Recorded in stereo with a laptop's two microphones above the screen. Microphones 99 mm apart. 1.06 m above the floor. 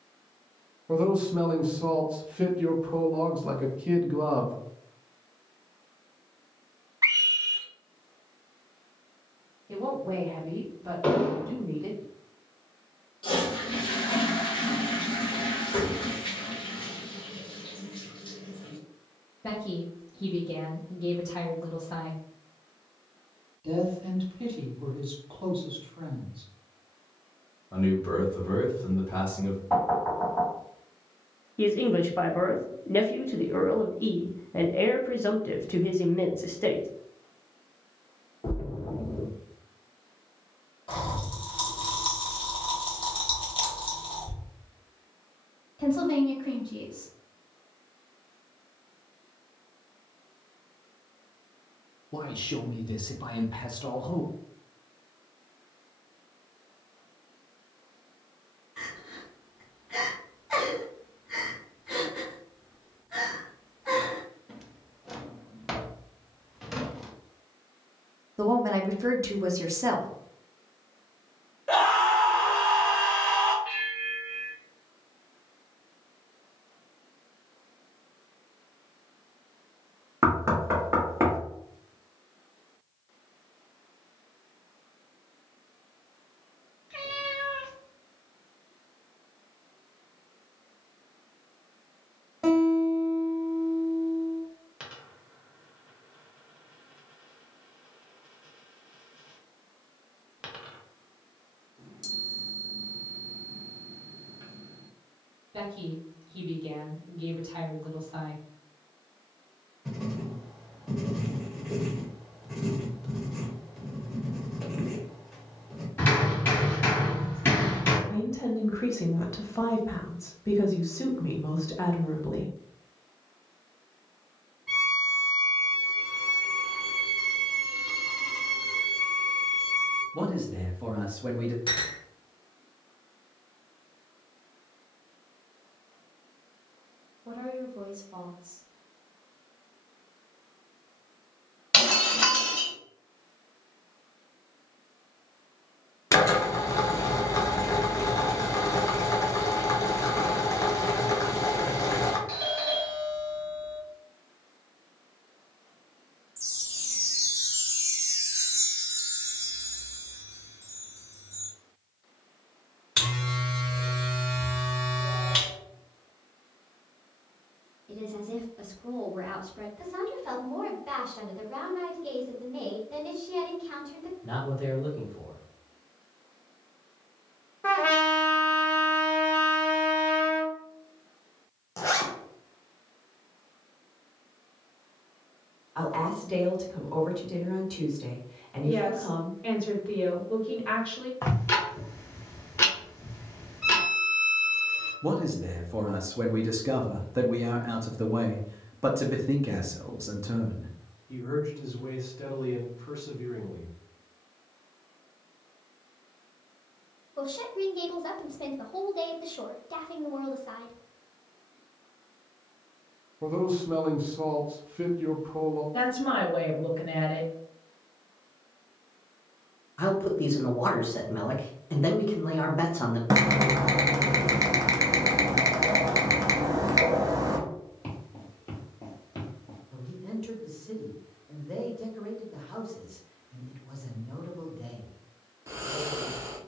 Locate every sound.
0.9 s a man speaking: 15° right (ahead or behind), 1.0 m
7.0 s a scream: 40° right (ahead or behind), 0.6 m
9.7 s a woman speaking: 35° right (ahead or behind), 1.4 m
11.0 s an explosion: 15° left (ahead or behind), 0.7 m
13.2 s a toilet flushing: 60° left (ahead or behind), 0.9 m
19.4 s a woman speaking: 30° left (ahead or behind), 1.0 m
23.6 s a woman speaking: 65° right (ahead or behind), 1.3 m
27.7 s a man speaking: 20° left (ahead or behind), 1.1 m
29.7 s knocking: 10° left (ahead or behind), 1.8 m
31.6 s a man speaking: 25° left (ahead or behind), 0.6 m
38.4 s a splash: 55° left (ahead or behind), 0.5 m
40.9 s a pop: 60° left (ahead or behind), 1.1 m
45.8 s a woman speaking: 50° left (ahead or behind), 1.5 m
52.1 s a man speaking: 50° left (ahead or behind), 0.7 m
58.8 s crying: 5° right (ahead or behind), 0.8 m
64.5 s a drawer: 5° right (ahead or behind), 0.7 m
68.4 s a woman speaking: 35° right (ahead or behind), 0.5 m
71.7 s a scream: 10° left (ahead or behind), 1.7 m
73.7 s a bell: 10° right (ahead or behind), 0.9 m
80.2 s knocking: 30° right (ahead or behind), 1.0 m
86.9 s a cat meowing: 10° right (ahead or behind), 1.0 m
92.4 s a guitar: centre (ahead or behind), 0.7 m
94.8 s a dropped coin: 10° right (ahead or behind), 0.9 m
101.8 s a chime: 50° right (ahead or behind), 1.1 m
105.5 s a woman speaking: 60° right (ahead or behind), 1.4 m
109.8 s writing: centre (ahead or behind), 0.8 m
116.0 s hammering: 20° left (ahead or behind), 1.7 m
118.1 s a woman speaking: 30° left (ahead or behind), 0.6 m
124.7 s a violin: centre (ahead or behind), 0.9 m
130.1 s a man speaking: 20° right (ahead or behind), 0.9 m
131.7 s a clink: 65° left (ahead or behind), 0.7 m
137.2 s a woman speaking: 55° right (ahead or behind), 1.1 m
141.7 s breaking glass: 10° left (ahead or behind), 1.8 m
146.1 s a drill: 35° left (ahead or behind), 0.5 m
152.3 s a doorbell: 25° right (ahead or behind), 1.3 m
156.4 s a chime: 30° right (ahead or behind), 0.5 m
163.0 s a buzzer: 5° left (ahead or behind), 1.8 m
167.9 s a woman speaking: 20° right (ahead or behind), 0.8 m
169.8 s a woman speaking: 10° right (ahead or behind), 1.4 m
174.2 s a man speaking: 15° left (ahead or behind), 1.5 m
177.6 s a trumpet: 20° left (ahead or behind), 0.5 m
181.8 s a zipper: 30° left (ahead or behind), 0.6 m
185.8 s a woman speaking: centre (ahead or behind), 1.7 m
188.6 s a woman speaking: 10° left (ahead or behind), 1.7 m
191.2 s ticking: 25° left (ahead or behind), 0.6 m
193.6 s a violin: centre (ahead or behind), 1.6 m
195.0 s a man speaking: 30° right (ahead or behind), 0.6 m
201.1 s a man speaking: 35° left (ahead or behind), 1.1 m
207.2 s a woman speaking: 50° left (ahead or behind), 0.5 m
213.2 s a man speaking: 20° right (ahead or behind), 0.6 m
215.7 s a woman speaking: 65° left (ahead or behind), 1.4 m
219.8 s a man speaking: 25° left (ahead or behind), 0.9 m
223.1 s typing on a keyboard: 40° right (ahead or behind), 0.5 m
227.8 s footsteps: 15° left (ahead or behind), 1.7 m; by 229.6 s 45° left (ahead or behind), 1.4 m
229.7 s a man speaking: centre (ahead or behind), 1.5 m
235.5 s snoring: 30° right (ahead or behind), 0.6 m